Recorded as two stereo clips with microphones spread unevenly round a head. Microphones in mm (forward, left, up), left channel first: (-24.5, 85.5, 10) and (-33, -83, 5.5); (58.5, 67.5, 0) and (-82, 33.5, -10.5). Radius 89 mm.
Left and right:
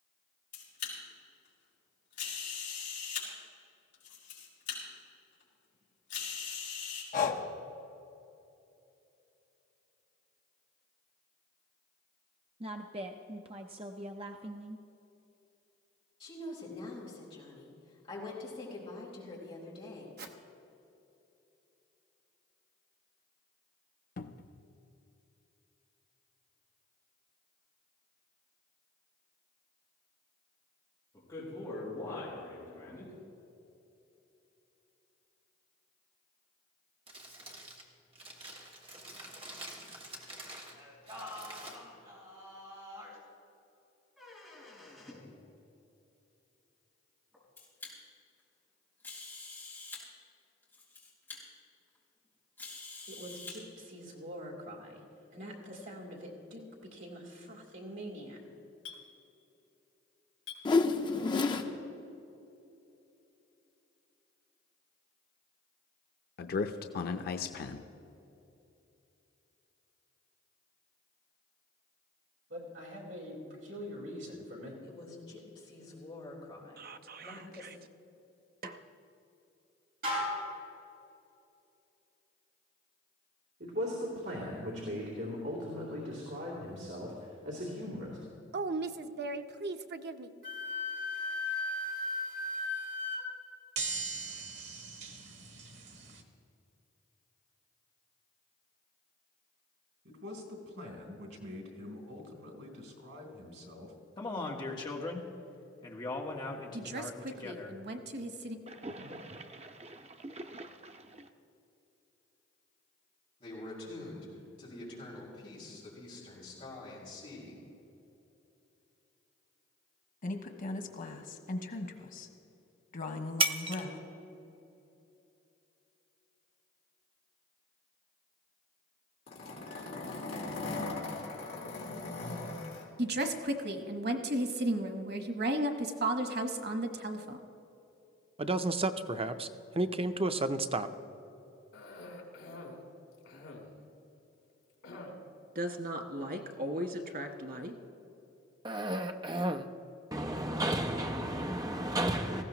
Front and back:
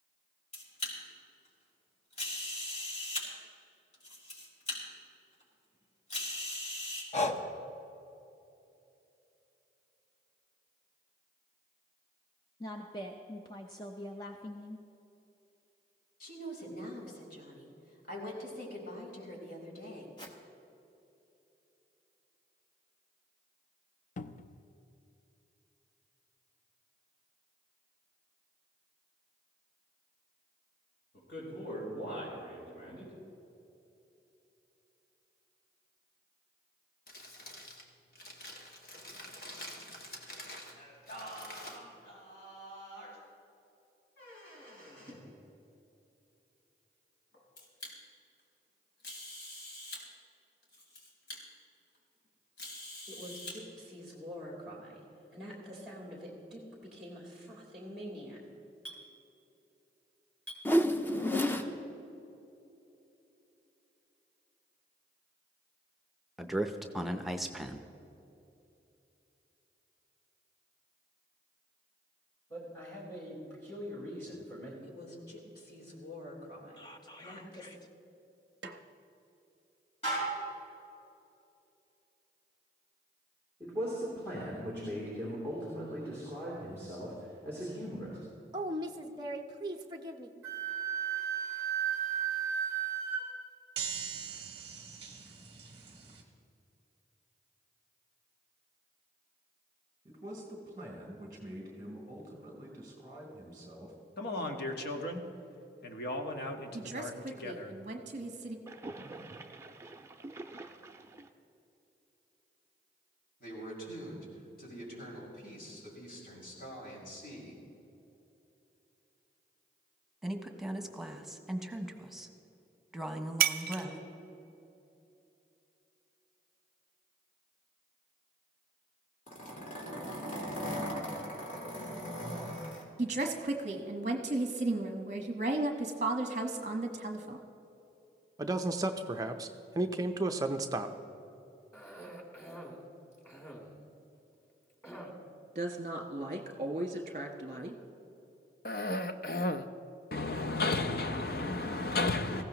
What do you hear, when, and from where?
0.5 s a camera shutter: 55° left, 5 m
7.1 s breathing: 50° left, 0.9 m
12.6 s a woman speaking: 50° right, 0.5 m
16.2 s a woman speaking: 25° left, 4 m
20.2 s a whoosh: 55° right, 0.9 m
24.2 s a cupboard door: 45° left, 0.6 m
31.1 s a man speaking: 15° left, 4 m
37.1 s crumpling: 30° right, 1.4 m
40.8 s singing: 30° right, 3.5 m
44.2 s a squeak: 5° right, 4.5 m
47.6 s a camera shutter: 10° left, 3 m
53.1 s a woman speaking: 80° right, 2.5 m
58.9 s a clink: 90° left, 3.5 m
60.6 s a whoosh: 80° left, 0.7 m
66.4 s a man speaking: 110° left, 0.6 m
72.5 s a man speaking: 65° right, 4.5 m
74.8 s a woman speaking: 25° left, 3.5 m
76.8 s whispering: 55° right, 0.5 m
78.6 s a snare drum: 130° right, 0.7 m
80.0 s dishes clattering: 50° right, 5.5 m
83.6 s a man speaking: 65° right, 2.5 m
88.5 s a woman speaking: 100° right, 0.6 m
90.4 s a flute: 90° right, 2 m
93.8 s a chime: 105° right, 1.3 m
100.0 s a man speaking: 95° right, 3.5 m
104.2 s a man speaking: 20° left, 1.4 m
106.7 s a woman speaking: 115° right, 1.2 m
108.7 s a splash: 100° right, 0.6 m
113.4 s a man speaking: 25° left, 5.5 m
120.2 s a woman speaking: 110° left, 1.3 m
123.4 s breaking glass: 150° right, 0.6 m
129.3 s a zipper: 50° left, 3.5 m
133.0 s a woman speaking: 115° right, 1.2 m
138.4 s a man speaking: 120° right, 0.5 m
141.7 s a cough: 90° left, 3.5 m
145.6 s a woman speaking: 115° right, 1.6 m
148.7 s a cough: 30° right, 0.5 m
150.1 s hammering: 25° right, 0.5 m